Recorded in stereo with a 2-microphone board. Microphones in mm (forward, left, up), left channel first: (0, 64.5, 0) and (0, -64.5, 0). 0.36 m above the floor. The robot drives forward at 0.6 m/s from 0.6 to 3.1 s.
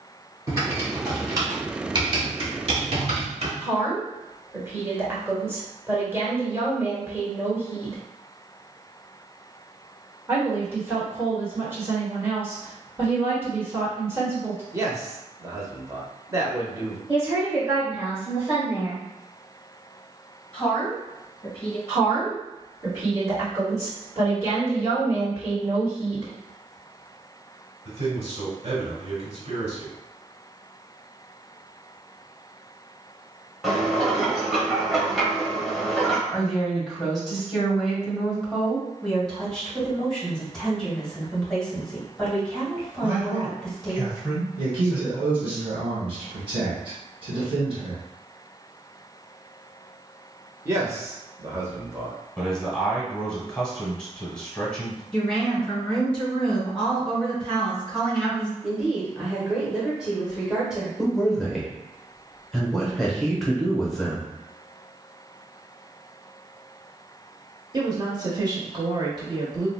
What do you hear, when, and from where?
0.5 s typing on a keyboard: 25° right (ahead or behind), 1.9 m; by 3.5 s 55° right (ahead or behind), 1.0 m
3.6 s a woman speaking: 15° right (ahead or behind), 1.2 m
10.3 s a woman speaking: 20° right (ahead or behind), 1.1 m
14.7 s a man speaking: 25° right (ahead or behind), 0.8 m
17.1 s a woman speaking: 10° right (ahead or behind), 1.6 m
20.5 s a woman speaking: 10° left (ahead or behind), 1.4 m
21.9 s a woman speaking: 25° right (ahead or behind), 1.5 m
27.9 s a man speaking: 55° right (ahead or behind), 1.5 m
33.6 s dishes clattering: centre (ahead or behind), 0.9 m
36.3 s a woman speaking: centre (ahead or behind), 1.8 m
39.0 s a woman speaking: 5° left (ahead or behind), 1.6 m
43.0 s a man speaking: 15° right (ahead or behind), 1.4 m
44.6 s a man speaking: 40° right (ahead or behind), 1.7 m
50.6 s a man speaking: 20° right (ahead or behind), 0.8 m
52.4 s a man speaking: 5° left (ahead or behind), 1.3 m
55.1 s a woman speaking: 10° left (ahead or behind), 1.9 m
58.6 s a woman speaking: 5° right (ahead or behind), 1.1 m
61.0 s a man speaking: 5° left (ahead or behind), 0.8 m
67.7 s a woman speaking: 35° right (ahead or behind), 1.0 m